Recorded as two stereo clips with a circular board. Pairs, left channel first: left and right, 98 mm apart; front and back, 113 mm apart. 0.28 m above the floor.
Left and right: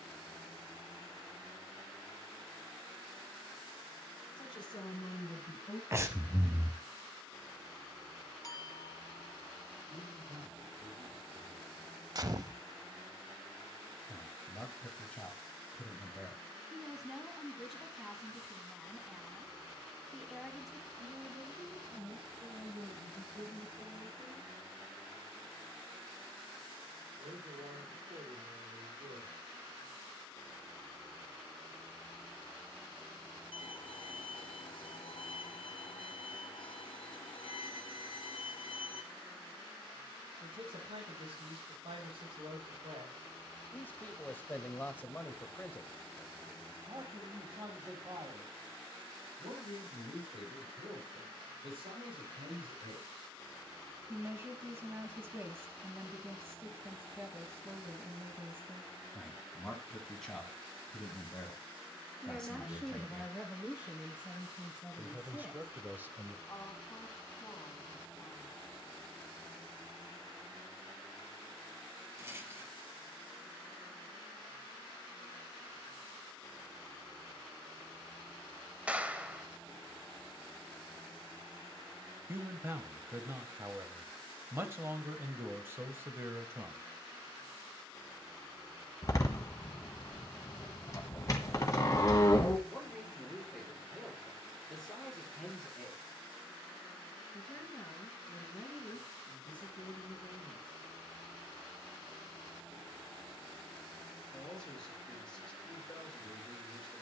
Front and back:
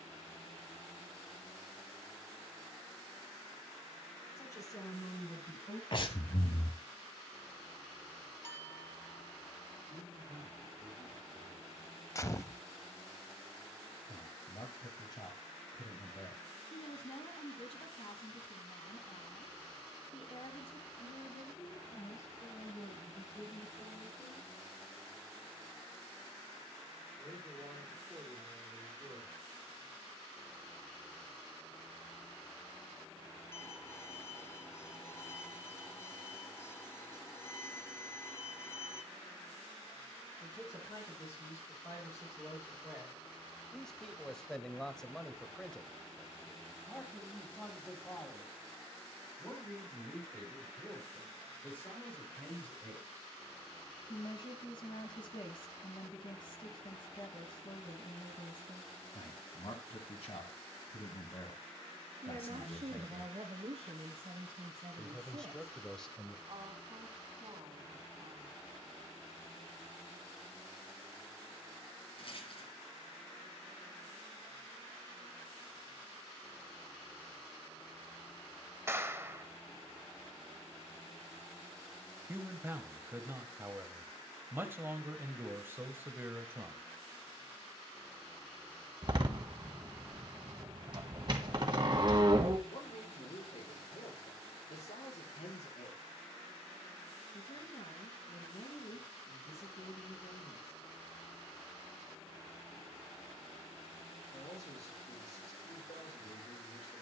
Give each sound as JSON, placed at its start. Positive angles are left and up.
{"t": 4.4, "sound": "a woman speaking", "azimuth_deg": 60, "distance_m": 2.0}
{"t": 5.9, "sound": "breathing", "azimuth_deg": -30, "distance_m": 1.0}
{"t": 8.4, "sound": "a clink", "azimuth_deg": 60, "distance_m": 1.2}
{"t": 9.9, "sound": "a man speaking", "azimuth_deg": -50, "distance_m": 6.0}
{"t": 12.2, "sound": "a gunshot", "azimuth_deg": -55, "distance_m": 0.5}
{"t": 14.1, "sound": "a man speaking", "azimuth_deg": 25, "distance_m": 1.4}
{"t": 16.7, "sound": "a woman speaking", "azimuth_deg": 0, "distance_m": 2.5}
{"t": 21.0, "sound": "a woman speaking", "azimuth_deg": -45, "distance_m": 6.5}
{"t": 27.2, "sound": "a man speaking", "azimuth_deg": -95, "distance_m": 7.0}
{"t": 33.5, "sound": "a violin", "azimuth_deg": 65, "distance_m": 0.7}
{"t": 40.4, "sound": "a man speaking", "azimuth_deg": -65, "distance_m": 8.0}
{"t": 43.7, "sound": "a man speaking", "azimuth_deg": 75, "distance_m": 1.1}
{"t": 46.9, "sound": "a man speaking", "azimuth_deg": -70, "distance_m": 2.5}
{"t": 49.4, "sound": "a man speaking", "azimuth_deg": -75, "distance_m": 7.0}
{"t": 54.1, "sound": "a woman speaking", "azimuth_deg": -30, "distance_m": 2.0}
{"t": 59.1, "sound": "a man speaking", "azimuth_deg": 10, "distance_m": 2.5}
{"t": 62.2, "sound": "a woman speaking", "azimuth_deg": -170, "distance_m": 2.0}
{"t": 65.0, "sound": "a man speaking", "azimuth_deg": -75, "distance_m": 1.1}
{"t": 66.5, "sound": "a woman speaking", "azimuth_deg": 145, "distance_m": 2.5}
{"t": 72.2, "sound": "a rattle", "azimuth_deg": -25, "distance_m": 1.7}
{"t": 78.9, "sound": "a clap", "azimuth_deg": -145, "distance_m": 0.7}
{"t": 82.3, "sound": "a man speaking", "azimuth_deg": -130, "distance_m": 1.4}
{"t": 89.0, "sound": "a door slam", "azimuth_deg": 140, "distance_m": 1.5}
{"t": 92.7, "sound": "a man speaking", "azimuth_deg": 5, "distance_m": 6.0}
{"t": 97.3, "sound": "a woman speaking", "azimuth_deg": 15, "distance_m": 3.5}
{"t": 104.3, "sound": "a man speaking", "azimuth_deg": 10, "distance_m": 5.5}